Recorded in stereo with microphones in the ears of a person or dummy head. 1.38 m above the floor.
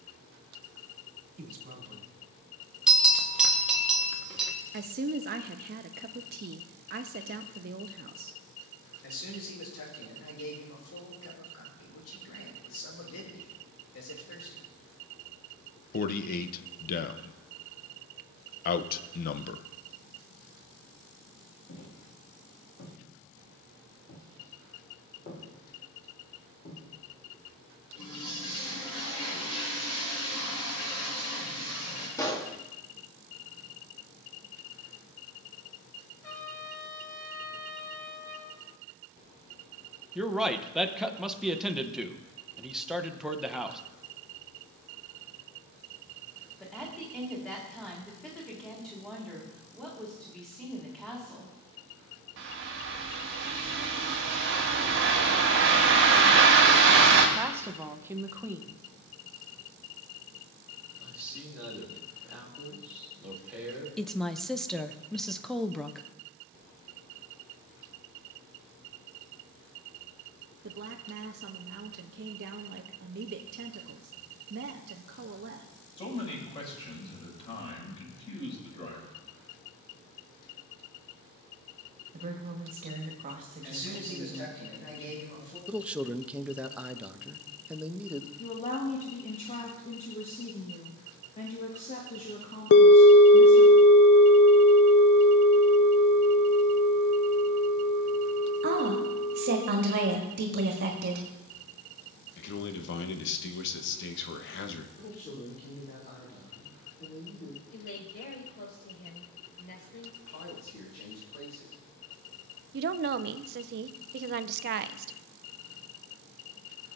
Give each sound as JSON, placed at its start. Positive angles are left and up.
{"t": 1.4, "sound": "a man speaking", "side_deg": -50, "distance_m": 3.0}
{"t": 2.9, "sound": "a bell", "side_deg": -10, "distance_m": 1.3}
{"t": 4.7, "sound": "a woman speaking", "side_deg": -45, "distance_m": 0.7}
{"t": 9.0, "sound": "a man speaking", "side_deg": 80, "distance_m": 2.5}
{"t": 15.9, "sound": "a man speaking", "side_deg": 45, "distance_m": 0.6}
{"t": 21.7, "sound": "footsteps", "side_deg": 60, "distance_m": 4.5}
{"t": 27.9, "sound": "a toilet flushing", "side_deg": 30, "distance_m": 5.5}
{"t": 32.2, "sound": "a gunshot", "side_deg": 15, "distance_m": 1.2}
{"t": 36.2, "sound": "a trumpet", "side_deg": 15, "distance_m": 4.5}
{"t": 40.1, "sound": "a man speaking", "side_deg": -5, "distance_m": 0.8}
{"t": 46.6, "sound": "a woman speaking", "side_deg": 0, "distance_m": 2.5}
{"t": 52.4, "sound": "a bird", "side_deg": -60, "distance_m": 1.5}
{"t": 57.4, "sound": "a woman speaking", "side_deg": -15, "distance_m": 0.8}
{"t": 61.0, "sound": "a man speaking", "side_deg": -10, "distance_m": 3.0}
{"t": 64.0, "sound": "a woman speaking", "side_deg": 0, "distance_m": 0.5}
{"t": 70.6, "sound": "a woman speaking", "side_deg": -55, "distance_m": 0.7}
{"t": 76.0, "sound": "a man speaking", "side_deg": 30, "distance_m": 6.5}
{"t": 82.1, "sound": "a woman speaking", "side_deg": -40, "distance_m": 1.5}
{"t": 83.6, "sound": "a man speaking", "side_deg": 60, "distance_m": 6.0}
{"t": 85.7, "sound": "a man speaking", "side_deg": -5, "distance_m": 0.6}
{"t": 88.4, "sound": "a woman speaking", "side_deg": 40, "distance_m": 1.3}
{"t": 92.7, "sound": "a bell", "side_deg": 55, "distance_m": 0.5}
{"t": 98.6, "sound": "a woman speaking", "side_deg": -50, "distance_m": 1.4}
{"t": 102.4, "sound": "a man speaking", "side_deg": 60, "distance_m": 1.0}
{"t": 105.0, "sound": "a man speaking", "side_deg": 45, "distance_m": 3.0}
{"t": 107.7, "sound": "a woman speaking", "side_deg": 50, "distance_m": 5.0}
{"t": 110.2, "sound": "a man speaking", "side_deg": 85, "distance_m": 5.0}
{"t": 112.7, "sound": "a woman speaking", "side_deg": -55, "distance_m": 0.5}